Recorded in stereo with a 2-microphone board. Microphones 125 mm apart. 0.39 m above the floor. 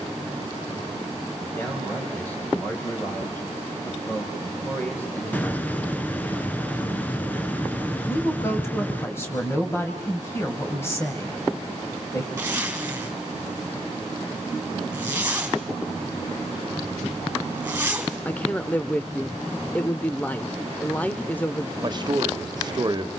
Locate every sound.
1.4 s a man speaking: 15° left (ahead or behind), 2.5 m
5.3 s a hiss: 10° left (ahead or behind), 1.1 m
8.1 s a woman speaking: 20° left (ahead or behind), 3 m
12.4 s a zipper: 15° right (ahead or behind), 4 m
18.2 s a man speaking: 10° left (ahead or behind), 0.8 m
21.8 s a man speaking: 35° right (ahead or behind), 1.3 m